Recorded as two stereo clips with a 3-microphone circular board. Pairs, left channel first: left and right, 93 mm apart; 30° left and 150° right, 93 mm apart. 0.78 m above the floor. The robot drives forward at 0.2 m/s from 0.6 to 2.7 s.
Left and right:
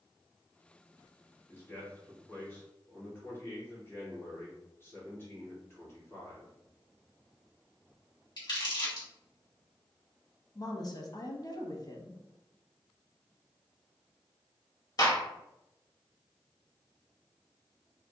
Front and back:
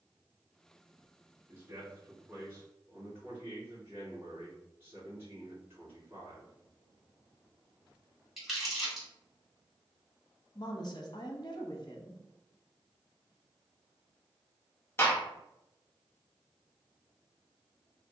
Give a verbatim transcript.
His death took place on the twenty-eighth of January, seventeen twenty-five. Mama says I am never with him.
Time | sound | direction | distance
1.5 | a man speaking | 145° left | 1.6 m
8.4 | crumpling | 125° left | 1.9 m
10.6 | a woman speaking | 55° left | 0.7 m
15.0 | a gunshot | 80° left | 0.9 m